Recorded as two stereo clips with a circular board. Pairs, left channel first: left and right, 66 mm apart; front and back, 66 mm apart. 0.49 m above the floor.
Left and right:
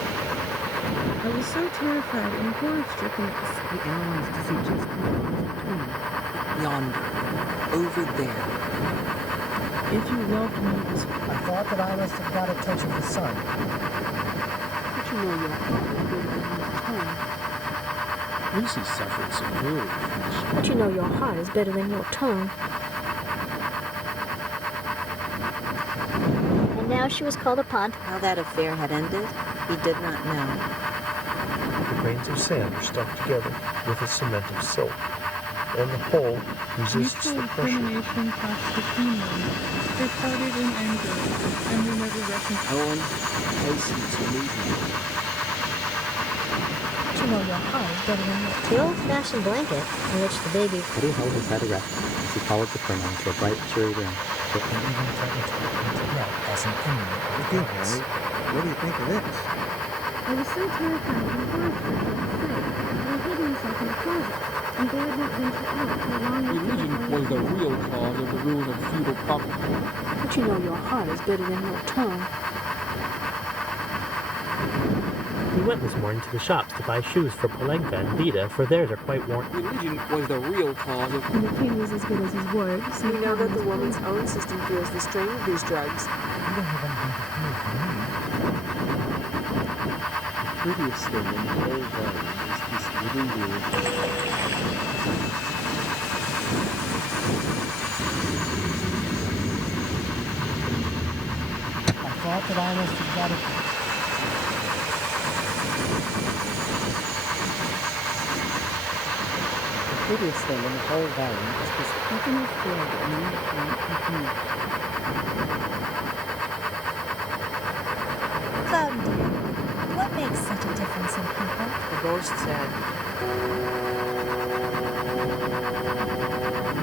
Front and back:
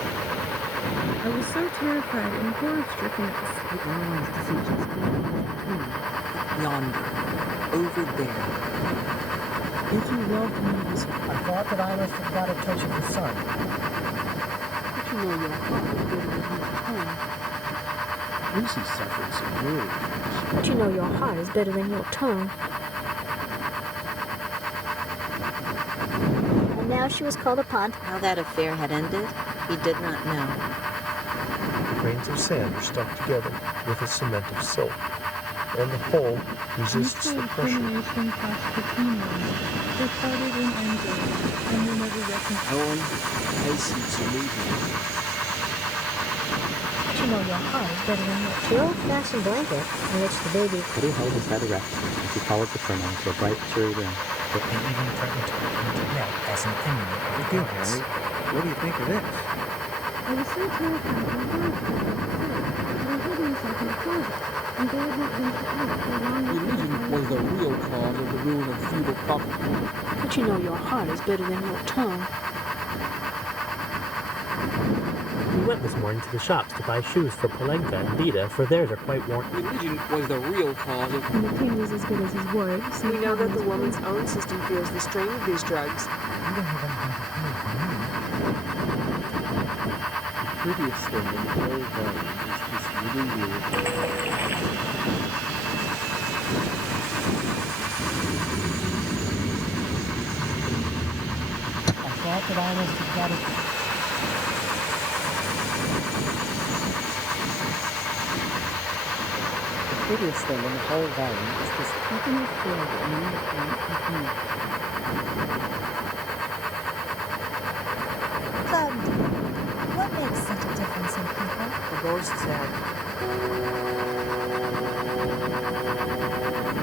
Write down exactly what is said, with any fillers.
I was so terrified and horror-stricken at the sight. Oh, does it just go on? Yonder. Over there. If you loved me this way. I thought that I must have got a touch of the sun. But you know your heart was better than your tongue. Lucy suffers some really things. But you know your heart is better than your tongue. And now she was called upon. How that affair had ended, he did not know. The grains of sand are stuck together with a cement of silk, and the whole resists the pressure. Mutual passed between them. They parted in anger, and were never reconciled. Owen hastened to meet him. You know your heart is better than your The old-fashioned blanket in which the baby... Hetty held his head erect as he followed the colonel into a bright, cheery room. But they even threatened to put him to death as an enemy of the Guild. Harry, what do you think of this? I was so terrified and horrified at the sight that I hid myself in a closet, and dared not venture out for a long Religion was the real cause of the ruin of feudal property. But you know your heart is better than your tongue. We went this morning to the shops to buy shoes for Polenka and Lita, for theirs are quite worn. Religion was the real cause of... And the king was as good as his word. So we know that the woman's own system feels the strain of these drugs. You don't have anything to fear from me. The prettiest thing in the whole garden is this little weird... I thought that I must have got it... The prettiest thing in the whole garden is this happiness field that men can't continue. Thug, what makes such a difference in people? The ghost said.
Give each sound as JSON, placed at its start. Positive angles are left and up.
{"t": 1.2, "sound": "a woman speaking", "azimuth_deg": 60}
{"t": 3.7, "sound": "a man speaking", "azimuth_deg": 175}
{"t": 6.3, "sound": "a woman speaking", "azimuth_deg": -15}
{"t": 9.9, "sound": "a woman speaking", "azimuth_deg": -160}
{"t": 11.3, "sound": "a man speaking", "azimuth_deg": 120}
{"t": 15.0, "sound": "a woman speaking", "azimuth_deg": 160}
{"t": 18.5, "sound": "a man speaking", "azimuth_deg": 180}
{"t": 20.6, "sound": "a woman speaking", "azimuth_deg": -140}
{"t": 26.8, "sound": "a woman speaking", "azimuth_deg": 160}
{"t": 28.1, "sound": "a woman speaking", "azimuth_deg": -110}
{"t": 31.9, "sound": "a man speaking", "azimuth_deg": 40}
{"t": 36.9, "sound": "a woman speaking", "azimuth_deg": 160}
{"t": 42.7, "sound": "a man speaking", "azimuth_deg": 95}
{"t": 47.1, "sound": "a woman speaking", "azimuth_deg": 70}
{"t": 48.7, "sound": "a woman speaking", "azimuth_deg": 180}
{"t": 50.9, "sound": "a man speaking", "azimuth_deg": 150}
{"t": 54.7, "sound": "a man speaking", "azimuth_deg": -80}
{"t": 57.4, "sound": "a man speaking", "azimuth_deg": 55}
{"t": 60.3, "sound": "a woman speaking", "azimuth_deg": 180}
{"t": 66.5, "sound": "a man speaking", "azimuth_deg": 155}
{"t": 70.2, "sound": "a woman speaking", "azimuth_deg": -95}
{"t": 75.5, "sound": "a man speaking", "azimuth_deg": -30}
{"t": 79.5, "sound": "a man speaking", "azimuth_deg": 55}
{"t": 81.3, "sound": "a woman speaking", "azimuth_deg": 140}
{"t": 83.1, "sound": "a woman speaking", "azimuth_deg": -75}
{"t": 86.5, "sound": "a man speaking", "azimuth_deg": 180}
{"t": 90.4, "sound": "a man speaking", "azimuth_deg": 125}
{"t": 93.7, "sound": "a splash", "azimuth_deg": -130}
{"t": 98.0, "sound": "a sliding door", "azimuth_deg": 5}
{"t": 102.0, "sound": "a man speaking", "azimuth_deg": 180}
{"t": 109.9, "sound": "a man speaking", "azimuth_deg": 100}
{"t": 112.1, "sound": "a woman speaking", "azimuth_deg": 155}
{"t": 118.7, "sound": "a woman speaking", "azimuth_deg": -5}
{"t": 121.9, "sound": "a woman speaking", "azimuth_deg": -10}
{"t": 123.2, "sound": "singing", "azimuth_deg": -175}